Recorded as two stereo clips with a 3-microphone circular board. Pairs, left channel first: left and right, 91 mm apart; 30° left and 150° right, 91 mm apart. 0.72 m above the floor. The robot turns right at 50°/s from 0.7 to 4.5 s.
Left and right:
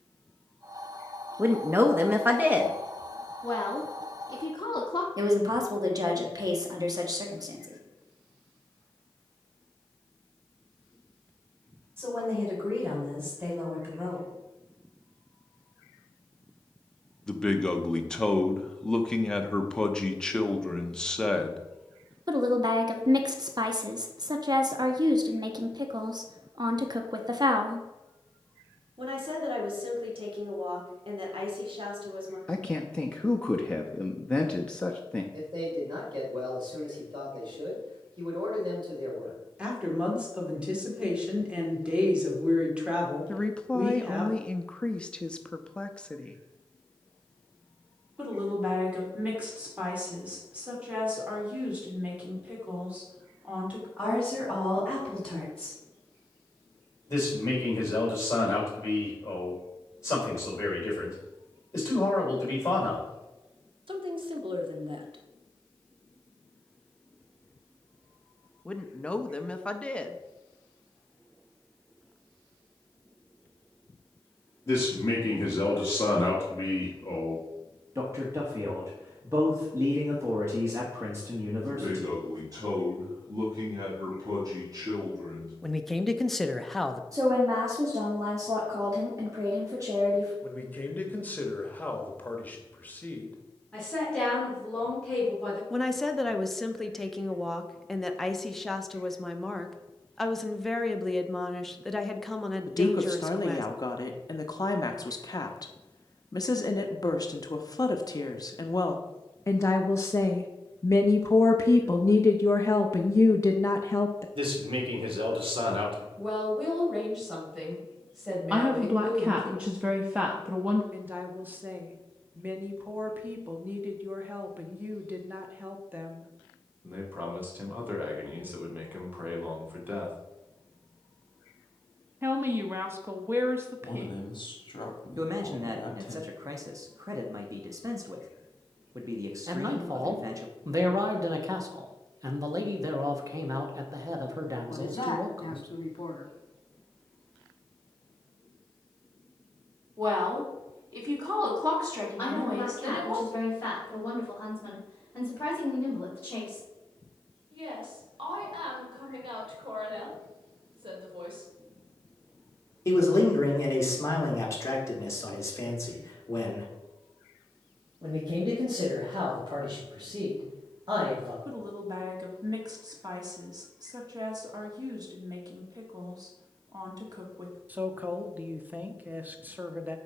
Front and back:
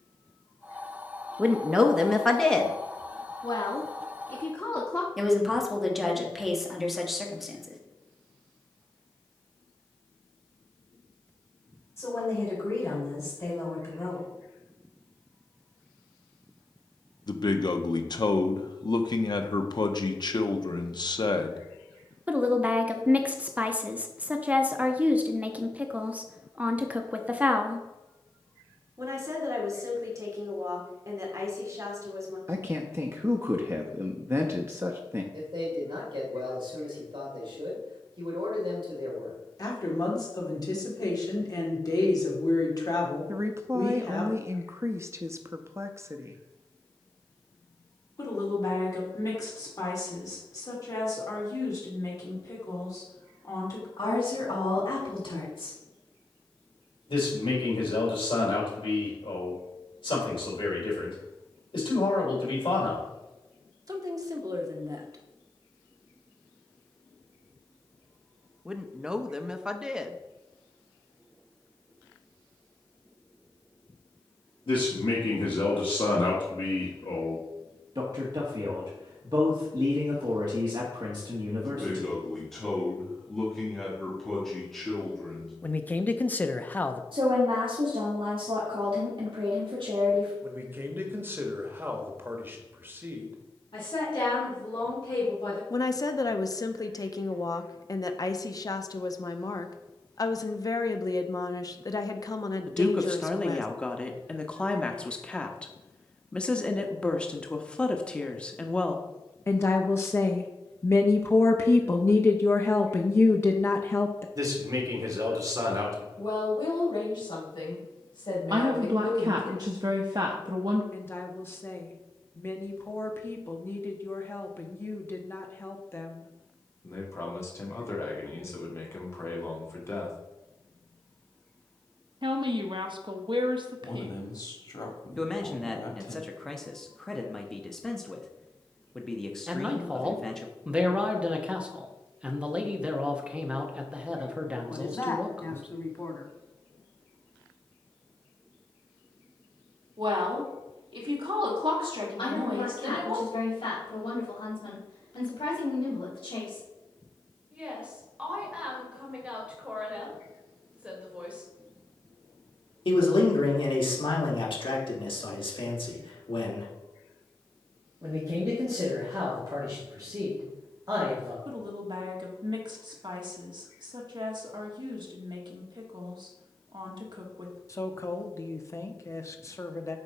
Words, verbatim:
Wouldn't know them if I did. Well, if you call a clock... It was impossible to judge a pace under such circumstances. So when they had agreed on this, they lowered the rope. The big ugly toad, looking at her pudgy children, said, "Put a little bag of mixed spices, such as are used in making pickles, on to cook with the fowl." When I said that I was simply taking a walk and that Icy Shasta was my... I can't think who could have invented such a thing. If they did not get well as soon as he thought they should, he would order them to their work. After months of anticipation and days of weary travel, the reply only increased his perplexity. Put a little bag of mixed spices, such as are used in making pickles, onto... Ours are all apple tarts. This making his eldest son out to be, oh, something so very different, is too horrible to be thought of. Something simpler than that. Wouldn't know them if I did. This making his eldest son out to be, oh... Doctor Duffield, both leading authorities at Princeton University. The big ugly toad, looking at her pudgy children. When we came to consider how... The... So when Mass was done, Lancelot called him and prayed him for charity. When we came to consider how the party should proceed... I sat down at the long table by the... When I said that I was simply taking a walk and that Icy Shasta was my mark, I was invariably admonished that I had come on a dangerous quest. The Duke of Snarleyow got it, and the climax was capped. Missus Innet burst into a flood of tears, and well... And I will say, many poor people needed your help, and you did not help them. This making his eldest son out... Well, we'll arrange something, said Mary. I have a black cat, which is very fat, but a wonder... And I will say, many poor people needed your help, and you did not help them. And they promised him other agonies that would make him pray long for death. Tell me, you rascal, where is the pain? One of them struck. To imagine that, in such a crisis, credit might be dispensed with, would be the extreme of invention. They arrived in a castle, and the lady thereof came out at the head of her damsels to welcome. Asked the reporter. Well, if you call a clock striking, I have a black cat, which is very fat, but a wonderful huntsman, and surprisingly nimble at the chase. Yes, I am coming out, Coronel, said the voice. He was lingering in a smiling abstractedness on his fancy when... When we came to consider how the party should proceed, I thought... Put a little bag of mixed spices, such as are used in making pickles, on to cook with. So cold, do you think? Asked Servadac.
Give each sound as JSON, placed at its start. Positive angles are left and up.
{"t": 1.4, "sound": "a woman speaking", "azimuth_deg": -100, "distance_m": 0.6}
{"t": 3.4, "sound": "a woman speaking", "azimuth_deg": 30, "distance_m": 0.9}
{"t": 5.2, "sound": "a woman speaking", "azimuth_deg": -60, "distance_m": 1.3}
{"t": 12.0, "sound": "a woman speaking", "azimuth_deg": -25, "distance_m": 3.5}
{"t": 17.3, "sound": "a man speaking", "azimuth_deg": 10, "distance_m": 0.7}
{"t": 22.3, "sound": "a woman speaking", "azimuth_deg": -80, "distance_m": 0.8}
{"t": 29.0, "sound": "a woman speaking", "azimuth_deg": -95, "distance_m": 2.0}
{"t": 32.5, "sound": "a man speaking", "azimuth_deg": 165, "distance_m": 0.6}
{"t": 35.3, "sound": "a man speaking", "azimuth_deg": -125, "distance_m": 2.5}
{"t": 39.6, "sound": "a woman speaking", "azimuth_deg": -15, "distance_m": 2.0}
{"t": 43.3, "sound": "a woman speaking", "azimuth_deg": 165, "distance_m": 0.6}
{"t": 48.2, "sound": "a woman speaking", "azimuth_deg": -15, "distance_m": 2.5}
{"t": 54.0, "sound": "a woman speaking", "azimuth_deg": 5, "distance_m": 4.0}
{"t": 57.1, "sound": "a man speaking", "azimuth_deg": 35, "distance_m": 3.5}
{"t": 63.9, "sound": "a woman speaking", "azimuth_deg": -105, "distance_m": 1.1}
{"t": 68.7, "sound": "a woman speaking", "azimuth_deg": 145, "distance_m": 0.5}
{"t": 74.7, "sound": "a man speaking", "azimuth_deg": 35, "distance_m": 1.3}
{"t": 78.0, "sound": "a man speaking", "azimuth_deg": -140, "distance_m": 1.2}
{"t": 81.6, "sound": "a man speaking", "azimuth_deg": -55, "distance_m": 1.8}
{"t": 85.6, "sound": "a man speaking", "azimuth_deg": 5, "distance_m": 0.5}
{"t": 87.1, "sound": "a woman speaking", "azimuth_deg": -140, "distance_m": 1.8}
{"t": 90.4, "sound": "a man speaking", "azimuth_deg": 155, "distance_m": 1.1}
{"t": 93.7, "sound": "a woman speaking", "azimuth_deg": 10, "distance_m": 2.5}
{"t": 95.7, "sound": "a woman speaking", "azimuth_deg": 5, "distance_m": 0.7}
{"t": 102.7, "sound": "a woman speaking", "azimuth_deg": 105, "distance_m": 0.8}
{"t": 109.5, "sound": "a woman speaking", "azimuth_deg": 65, "distance_m": 0.5}
{"t": 114.3, "sound": "a man speaking", "azimuth_deg": -100, "distance_m": 1.7}
{"t": 116.2, "sound": "a woman speaking", "azimuth_deg": 0, "distance_m": 3.5}
{"t": 118.5, "sound": "a woman speaking", "azimuth_deg": -165, "distance_m": 0.7}
{"t": 120.9, "sound": "a woman speaking", "azimuth_deg": -25, "distance_m": 1.0}
{"t": 126.8, "sound": "a man speaking", "azimuth_deg": -25, "distance_m": 1.7}
{"t": 132.2, "sound": "a woman speaking", "azimuth_deg": -150, "distance_m": 0.9}
{"t": 133.8, "sound": "a man speaking", "azimuth_deg": 65, "distance_m": 1.7}
{"t": 135.2, "sound": "a man speaking", "azimuth_deg": -55, "distance_m": 0.8}
{"t": 139.5, "sound": "a man speaking", "azimuth_deg": -80, "distance_m": 1.0}
{"t": 144.7, "sound": "a man speaking", "azimuth_deg": 90, "distance_m": 1.2}
{"t": 150.0, "sound": "a woman speaking", "azimuth_deg": -140, "distance_m": 2.0}
{"t": 152.2, "sound": "a woman speaking", "azimuth_deg": 25, "distance_m": 3.5}
{"t": 157.5, "sound": "a woman speaking", "azimuth_deg": -75, "distance_m": 2.5}
{"t": 162.8, "sound": "a man speaking", "azimuth_deg": 35, "distance_m": 1.9}
{"t": 168.0, "sound": "a man speaking", "azimuth_deg": -110, "distance_m": 1.9}
{"t": 171.4, "sound": "a woman speaking", "azimuth_deg": -130, "distance_m": 1.5}
{"t": 177.7, "sound": "a man speaking", "azimuth_deg": -20, "distance_m": 0.8}